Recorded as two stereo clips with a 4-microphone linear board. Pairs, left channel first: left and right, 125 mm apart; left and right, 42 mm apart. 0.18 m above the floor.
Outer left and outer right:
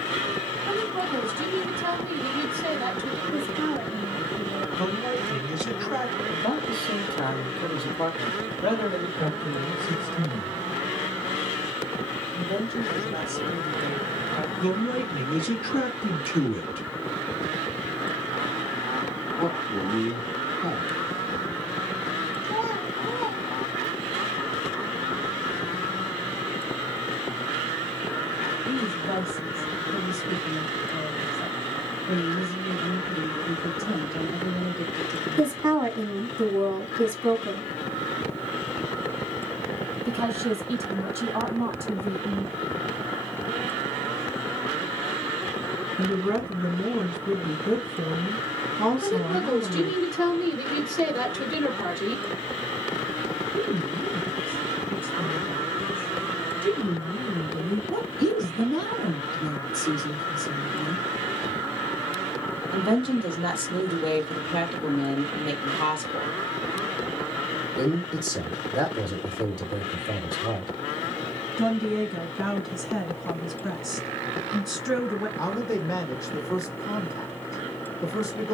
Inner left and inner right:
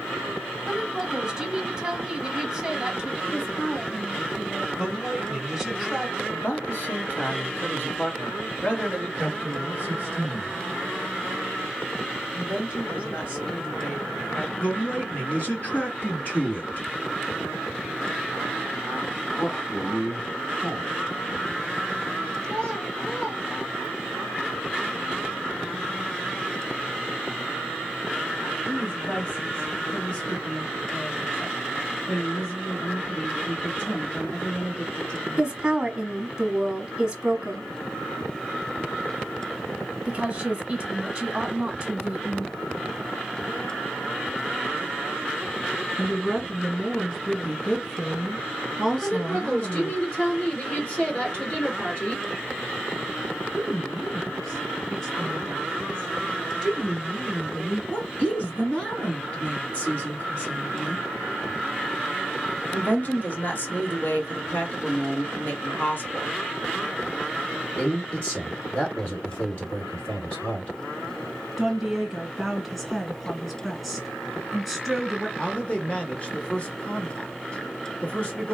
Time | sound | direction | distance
0.7 | a woman speaking | 15° right (ahead or behind) | 1.0 m
3.3 | a woman speaking | 20° left (ahead or behind) | 2.5 m
4.8 | a man speaking | 5° right (ahead or behind) | 1.1 m
6.3 | a man speaking | 45° left (ahead or behind) | 1.7 m
9.2 | a man speaking | 45° left (ahead or behind) | 2.0 m
12.3 | a woman speaking | 40° left (ahead or behind) | 2.5 m
14.6 | a man speaking | 45° left (ahead or behind) | 2.5 m
19.4 | a man speaking | 5° left (ahead or behind) | 1.1 m
22.4 | a child speaking | 15° left (ahead or behind) | 1.6 m
28.6 | a woman speaking | 30° left (ahead or behind) | 2.0 m
35.4 | a woman speaking | 15° right (ahead or behind) | 1.2 m
40.0 | a woman speaking | 20° right (ahead or behind) | 1.3 m
46.0 | a woman speaking | 15° left (ahead or behind) | 2.5 m
49.0 | a woman speaking | 30° left (ahead or behind) | 2.5 m
53.5 | a woman speaking | 15° left (ahead or behind) | 1.2 m
57.9 | a woman speaking | 35° left (ahead or behind) | 2 m
62.7 | a woman speaking | 45° left (ahead or behind) | 1.6 m
67.8 | a man speaking | 35° left (ahead or behind) | 2.5 m
71.6 | a woman speaking | centre (ahead or behind) | 1.8 m
75.4 | a man speaking | 30° left (ahead or behind) | 1.3 m